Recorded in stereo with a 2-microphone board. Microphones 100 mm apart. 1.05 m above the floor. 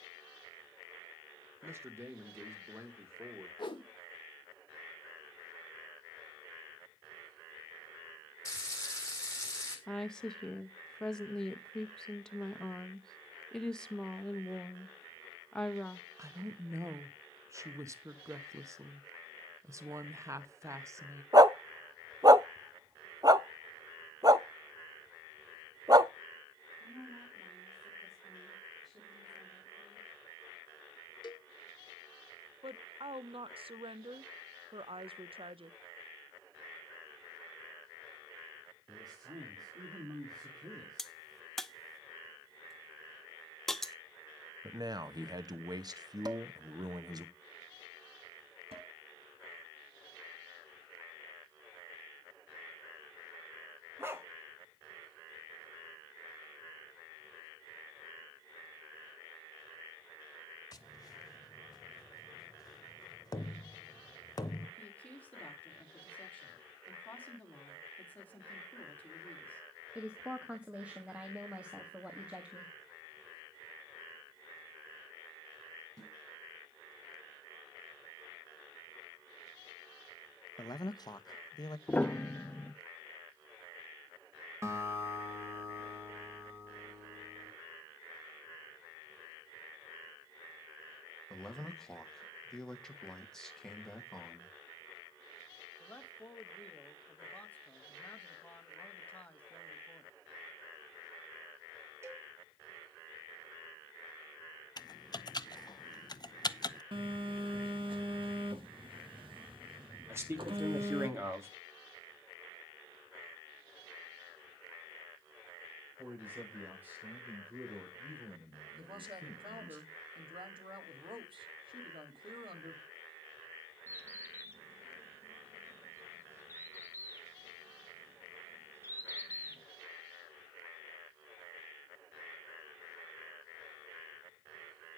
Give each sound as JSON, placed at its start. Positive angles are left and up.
{"t": 1.6, "sound": "a man speaking", "side_deg": -25, "distance_m": 1.8}
{"t": 3.6, "sound": "a whoosh", "side_deg": 50, "distance_m": 1.3}
{"t": 8.4, "sound": "frying", "side_deg": 30, "distance_m": 3.5}
{"t": 9.9, "sound": "a woman speaking", "side_deg": 5, "distance_m": 0.9}
{"t": 16.2, "sound": "a woman speaking", "side_deg": -30, "distance_m": 1.0}
{"t": 21.3, "sound": "a dog barking", "side_deg": -40, "distance_m": 0.7}
{"t": 26.8, "sound": "a woman speaking", "side_deg": 0, "distance_m": 3.5}
{"t": 31.2, "sound": "a cowbell", "side_deg": 45, "distance_m": 1.0}
{"t": 32.6, "sound": "a woman speaking", "side_deg": -65, "distance_m": 0.6}
{"t": 38.9, "sound": "a man speaking", "side_deg": -45, "distance_m": 2.5}
{"t": 41.0, "sound": "a crack", "side_deg": 5, "distance_m": 0.7}
{"t": 44.6, "sound": "a man speaking", "side_deg": -40, "distance_m": 1.0}
{"t": 46.2, "sound": "dishes clattering", "side_deg": -40, "distance_m": 0.7}
{"t": 48.7, "sound": "dishes clattering", "side_deg": -85, "distance_m": 8.0}
{"t": 54.0, "sound": "a dog barking", "side_deg": -25, "distance_m": 1.5}
{"t": 60.7, "sound": "tapping", "side_deg": 35, "distance_m": 1.3}
{"t": 64.8, "sound": "a woman speaking", "side_deg": 15, "distance_m": 3.5}
{"t": 70.0, "sound": "a woman speaking", "side_deg": -15, "distance_m": 1.4}
{"t": 76.0, "sound": "a snare drum", "side_deg": -35, "distance_m": 5.5}
{"t": 80.6, "sound": "a man speaking", "side_deg": 40, "distance_m": 0.9}
{"t": 81.9, "sound": "a piano", "side_deg": 15, "distance_m": 0.6}
{"t": 84.6, "sound": "a guitar", "side_deg": -25, "distance_m": 1.9}
{"t": 91.3, "sound": "a man speaking", "side_deg": 5, "distance_m": 1.9}
{"t": 95.8, "sound": "a man speaking", "side_deg": 15, "distance_m": 2.0}
{"t": 102.0, "sound": "a cowbell", "side_deg": -25, "distance_m": 1.6}
{"t": 104.8, "sound": "typing on a keyboard", "side_deg": 45, "distance_m": 0.6}
{"t": 106.9, "sound": "a phone buzzing", "side_deg": -60, "distance_m": 1.7}
{"t": 110.1, "sound": "a man speaking", "side_deg": -25, "distance_m": 2.5}
{"t": 116.0, "sound": "a man speaking", "side_deg": -20, "distance_m": 5.0}
{"t": 118.8, "sound": "a woman speaking", "side_deg": -60, "distance_m": 2.5}
{"t": 123.9, "sound": "a bird", "side_deg": -25, "distance_m": 1.6}